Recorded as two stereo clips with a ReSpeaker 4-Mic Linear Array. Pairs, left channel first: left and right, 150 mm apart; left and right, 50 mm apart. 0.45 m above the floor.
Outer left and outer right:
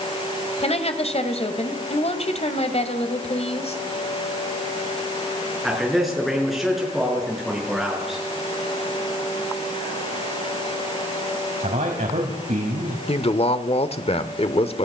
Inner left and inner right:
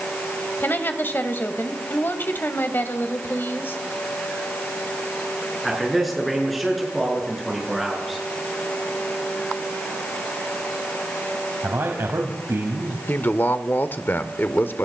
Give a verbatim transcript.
Can I have the shutters open? And won't you turn my bed a little, please? After this, the rain was sure to fall within twenty-four hours. Have I ever been? It seemed a long while to them. It was but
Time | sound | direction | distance
0.6 | a woman speaking | 45° left (ahead or behind) | 2 m
5.6 | a man speaking | centre (ahead or behind) | 6.5 m
11.6 | a man speaking | 65° right (ahead or behind) | 3 m
13.1 | a woman speaking | 45° left (ahead or behind) | 1.1 m